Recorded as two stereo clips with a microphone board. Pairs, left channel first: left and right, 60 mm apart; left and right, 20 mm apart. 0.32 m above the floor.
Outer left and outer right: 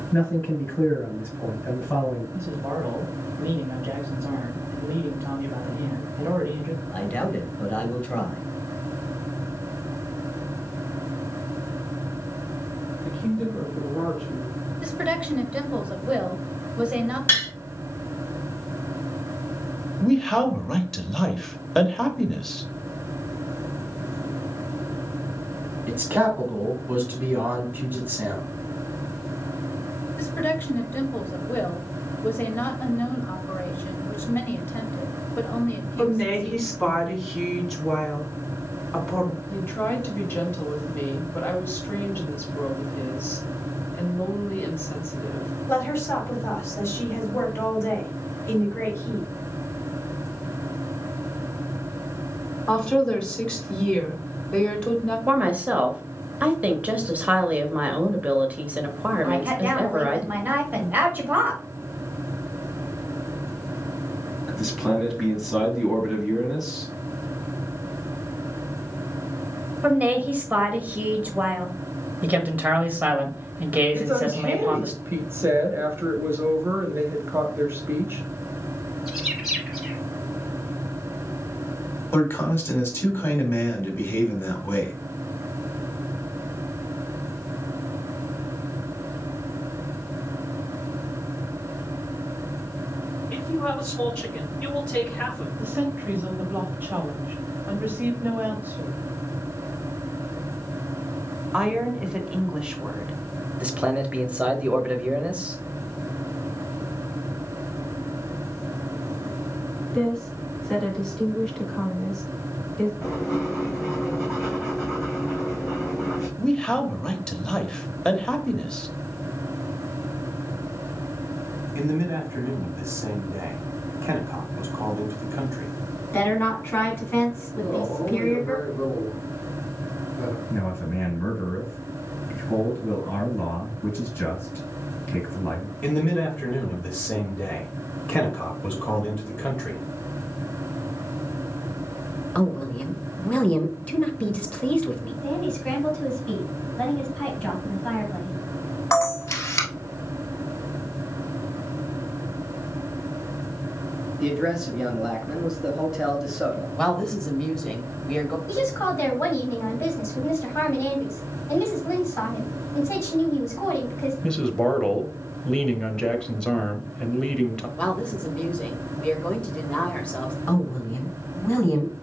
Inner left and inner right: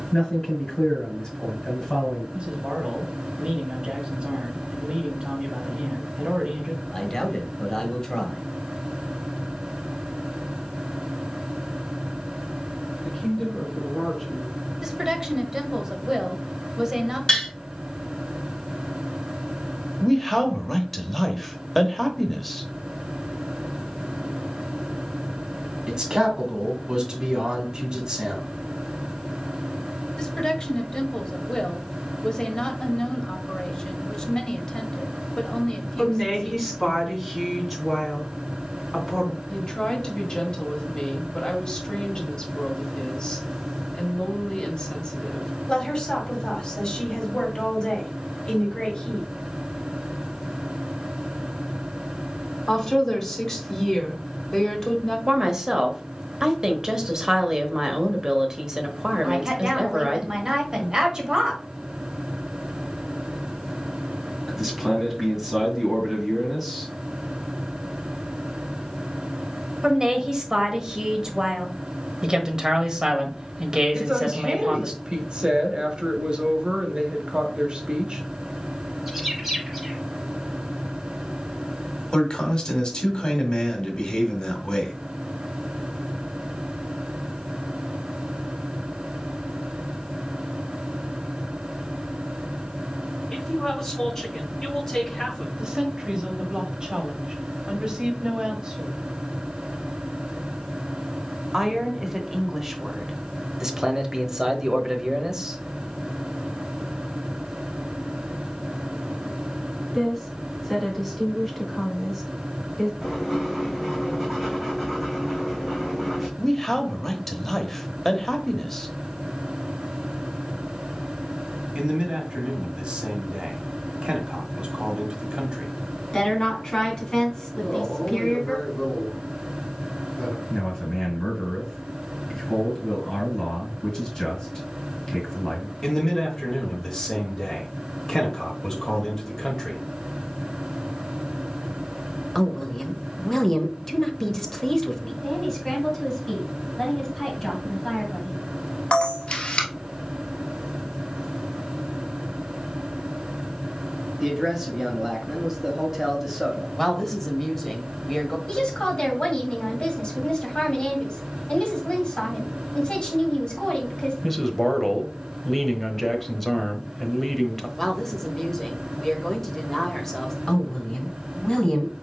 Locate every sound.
0.1 s a man speaking: 35° left (ahead or behind), 3.5 m
2.3 s a man speaking: 50° right (ahead or behind), 1.3 m
6.9 s a man speaking: 30° left (ahead or behind), 1.5 m
13.0 s a woman speaking: 10° left (ahead or behind), 1.8 m
14.8 s a woman speaking: 20° right (ahead or behind), 1.2 m
17.3 s tapping: 40° left (ahead or behind), 2.5 m
20.0 s a man speaking: 5° left (ahead or behind), 1.0 m
25.9 s a man speaking: 30° right (ahead or behind), 2.5 m
30.2 s a woman speaking: 40° left (ahead or behind), 1.2 m
36.0 s a woman speaking: 5° left (ahead or behind), 3 m
39.5 s a woman speaking: 40° left (ahead or behind), 1.6 m
45.7 s a woman speaking: 50° left (ahead or behind), 2 m
52.7 s a woman speaking: 20° left (ahead or behind), 1.5 m
55.3 s a woman speaking: 30° right (ahead or behind), 1.1 m
59.2 s a woman speaking: 35° right (ahead or behind), 1.7 m
64.5 s a man speaking: centre (ahead or behind), 2.5 m
69.8 s a woman speaking: 30° right (ahead or behind), 1.4 m
72.2 s a man speaking: 35° right (ahead or behind), 1.2 m
73.9 s a woman speaking: 45° right (ahead or behind), 1.4 m
79.1 s a bird: 5° right (ahead or behind), 2 m
82.1 s a man speaking: 45° left (ahead or behind), 1.7 m
93.3 s a man speaking: 20° left (ahead or behind), 3 m
95.6 s a woman speaking: 40° right (ahead or behind), 1.4 m
101.5 s a woman speaking: 15° right (ahead or behind), 1.1 m
103.6 s a man speaking: 25° right (ahead or behind), 1.0 m
109.9 s a woman speaking: 10° left (ahead or behind), 2 m
113.0 s writing: 5° left (ahead or behind), 3 m
116.4 s a man speaking: 15° left (ahead or behind), 0.9 m
121.8 s a man speaking: 55° right (ahead or behind), 1.6 m
126.1 s a woman speaking: 40° left (ahead or behind), 2.5 m
127.5 s a man speaking: 35° left (ahead or behind), 3 m
130.5 s a man speaking: 40° left (ahead or behind), 3.5 m
135.8 s a man speaking: 25° left (ahead or behind), 1.5 m
142.3 s a woman speaking: 25° left (ahead or behind), 0.9 m
145.2 s a woman speaking: 20° left (ahead or behind), 2.5 m
148.9 s a camera shutter: 60° left (ahead or behind), 1.3 m
154.2 s a man speaking: 10° right (ahead or behind), 2 m
156.8 s a woman speaking: 15° left (ahead or behind), 1.5 m
158.5 s a woman speaking: 55° left (ahead or behind), 2 m
164.2 s a man speaking: 15° left (ahead or behind), 1.1 m
167.8 s a woman speaking: 20° left (ahead or behind), 1.1 m
170.5 s a woman speaking: 50° left (ahead or behind), 2.5 m